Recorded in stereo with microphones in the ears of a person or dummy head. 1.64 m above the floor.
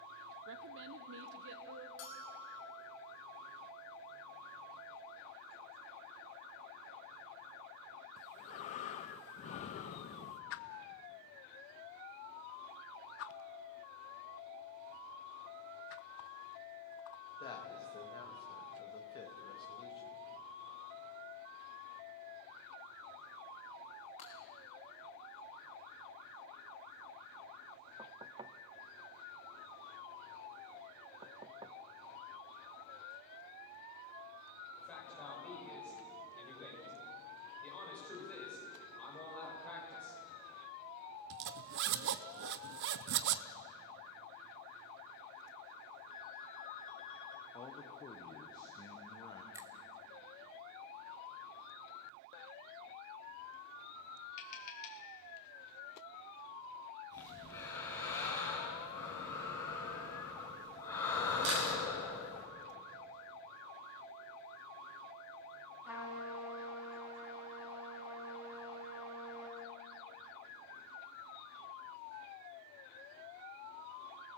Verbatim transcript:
recommended me to get her. That is the announcement of the fifth resolution. Fact about me is, anyway, the honest truth is, I'm all out of practice. All the courtiers stand around.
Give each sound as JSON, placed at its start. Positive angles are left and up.
{"t": 0.5, "sound": "a woman speaking", "side_deg": -65, "distance_m": 0.6}
{"t": 2.0, "sound": "a bell", "side_deg": 60, "distance_m": 3.0}
{"t": 8.2, "sound": "breathing", "side_deg": 35, "distance_m": 1.1}
{"t": 10.5, "sound": "a whoosh", "side_deg": 65, "distance_m": 0.9}
{"t": 17.4, "sound": "a man speaking", "side_deg": 25, "distance_m": 3.0}
{"t": 24.2, "sound": "breaking glass", "side_deg": 35, "distance_m": 6.0}
{"t": 28.0, "sound": "knocking", "side_deg": -20, "distance_m": 0.6}
{"t": 34.8, "sound": "a man speaking", "side_deg": 5, "distance_m": 7.0}
{"t": 41.3, "sound": "a zipper", "side_deg": -55, "distance_m": 0.5}
{"t": 46.1, "sound": "a ringtone", "side_deg": 40, "distance_m": 1.4}
{"t": 47.5, "sound": "a man speaking", "side_deg": 20, "distance_m": 1.3}
{"t": 49.5, "sound": "a finger snap", "side_deg": -15, "distance_m": 1.6}
{"t": 54.4, "sound": "tapping", "side_deg": 45, "distance_m": 3.0}
{"t": 57.1, "sound": "breathing", "side_deg": 15, "distance_m": 6.5}
{"t": 61.4, "sound": "chewing", "side_deg": -65, "distance_m": 8.5}
{"t": 65.8, "sound": "a trumpet", "side_deg": -10, "distance_m": 4.0}